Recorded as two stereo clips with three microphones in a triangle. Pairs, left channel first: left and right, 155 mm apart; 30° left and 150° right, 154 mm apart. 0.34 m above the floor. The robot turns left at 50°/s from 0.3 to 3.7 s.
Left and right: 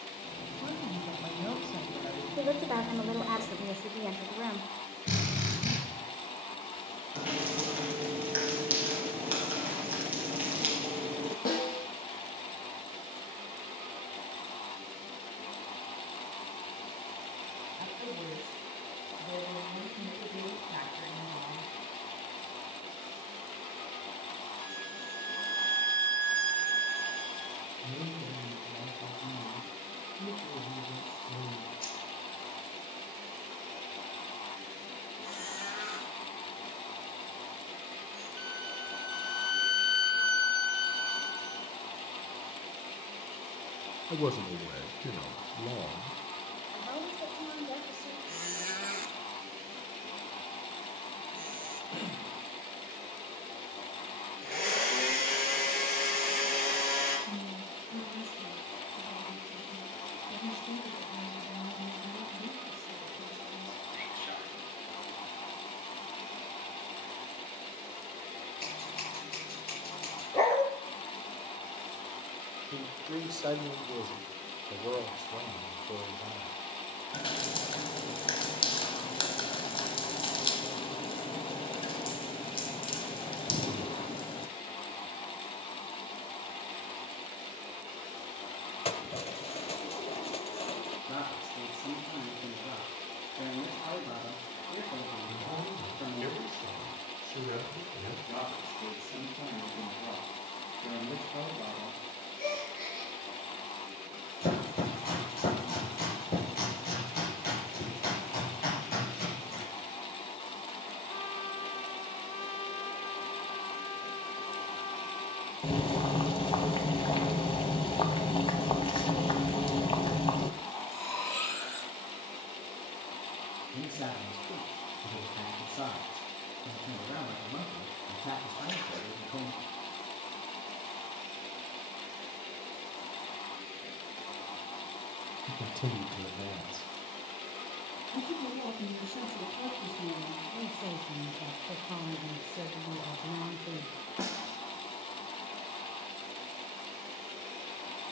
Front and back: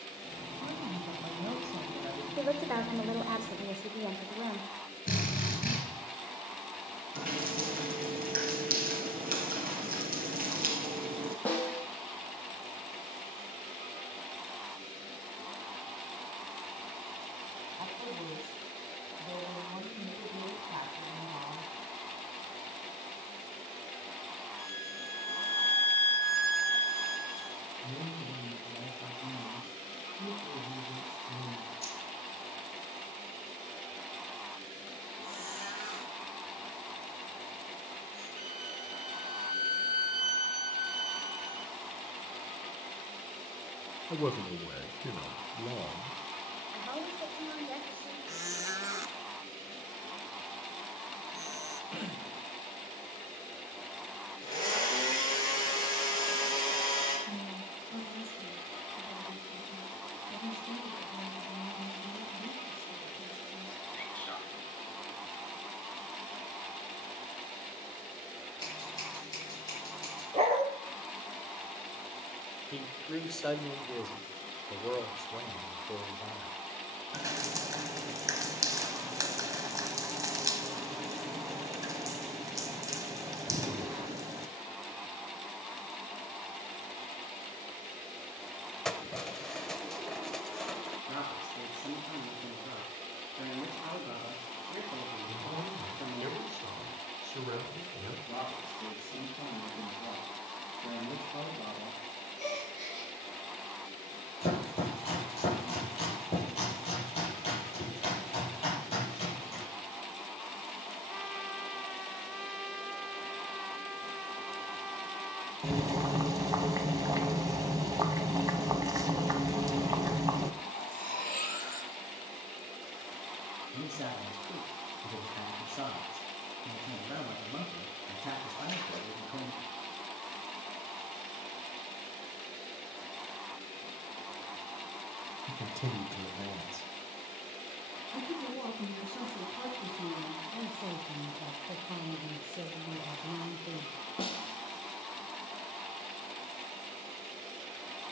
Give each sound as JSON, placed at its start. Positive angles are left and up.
{"t": 0.5, "sound": "a woman speaking", "azimuth_deg": -130, "distance_m": 1.9}
{"t": 2.4, "sound": "a woman speaking", "azimuth_deg": -80, "distance_m": 1.3}
{"t": 5.1, "sound": "a drill", "azimuth_deg": 55, "distance_m": 5.0}
{"t": 7.2, "sound": "dripping", "azimuth_deg": -170, "distance_m": 2.5}
{"t": 11.4, "sound": "a snare drum", "azimuth_deg": 110, "distance_m": 3.5}
{"t": 17.8, "sound": "a woman speaking", "azimuth_deg": -100, "distance_m": 3.0}
{"t": 24.6, "sound": "a violin", "azimuth_deg": 100, "distance_m": 6.0}
{"t": 27.8, "sound": "a man speaking", "azimuth_deg": 95, "distance_m": 4.0}
{"t": 31.8, "sound": "keys jangling", "azimuth_deg": 75, "distance_m": 2.5}
{"t": 35.2, "sound": "a squeak", "azimuth_deg": 80, "distance_m": 5.5}
{"t": 38.4, "sound": "a violin", "azimuth_deg": 175, "distance_m": 4.0}
{"t": 44.1, "sound": "a man speaking", "azimuth_deg": 85, "distance_m": 0.8}
{"t": 46.7, "sound": "a woman speaking", "azimuth_deg": 135, "distance_m": 1.8}
{"t": 48.3, "sound": "a squeak", "azimuth_deg": -80, "distance_m": 0.6}
{"t": 51.9, "sound": "throat clearing", "azimuth_deg": 130, "distance_m": 1.8}
{"t": 54.4, "sound": "a blender", "azimuth_deg": 95, "distance_m": 4.5}
{"t": 57.3, "sound": "a woman speaking", "azimuth_deg": 80, "distance_m": 6.0}
{"t": 63.9, "sound": "a man speaking", "azimuth_deg": 110, "distance_m": 2.5}
{"t": 68.6, "sound": "scissors", "azimuth_deg": 95, "distance_m": 9.0}
{"t": 70.3, "sound": "a dog barking", "azimuth_deg": 165, "distance_m": 2.5}
{"t": 72.7, "sound": "a man speaking", "azimuth_deg": -55, "distance_m": 1.2}
{"t": 77.1, "sound": "dripping", "azimuth_deg": 145, "distance_m": 1.1}
{"t": 83.5, "sound": "breathing", "azimuth_deg": -125, "distance_m": 2.5}
{"t": 88.8, "sound": "keys jangling", "azimuth_deg": 115, "distance_m": 0.7}
{"t": 91.1, "sound": "a man speaking", "azimuth_deg": 145, "distance_m": 5.0}
{"t": 95.3, "sound": "a man speaking", "azimuth_deg": -115, "distance_m": 2.5}
{"t": 98.3, "sound": "a man speaking", "azimuth_deg": 95, "distance_m": 8.0}
{"t": 102.4, "sound": "a gasp", "azimuth_deg": 70, "distance_m": 5.0}
{"t": 104.4, "sound": "chopping", "azimuth_deg": 80, "distance_m": 7.0}
{"t": 111.1, "sound": "a trumpet", "azimuth_deg": 125, "distance_m": 0.8}
{"t": 115.6, "sound": "boiling", "azimuth_deg": 145, "distance_m": 1.1}
{"t": 120.6, "sound": "cutlery clinking", "azimuth_deg": 20, "distance_m": 1.5}
{"t": 123.7, "sound": "a man speaking", "azimuth_deg": 145, "distance_m": 3.5}
{"t": 128.6, "sound": "a splash", "azimuth_deg": 55, "distance_m": 8.0}
{"t": 135.5, "sound": "a man speaking", "azimuth_deg": 145, "distance_m": 1.5}
{"t": 138.1, "sound": "a woman speaking", "azimuth_deg": 110, "distance_m": 3.5}
{"t": 140.5, "sound": "a woman speaking", "azimuth_deg": -155, "distance_m": 1.1}
{"t": 144.2, "sound": "a snare drum", "azimuth_deg": -20, "distance_m": 0.8}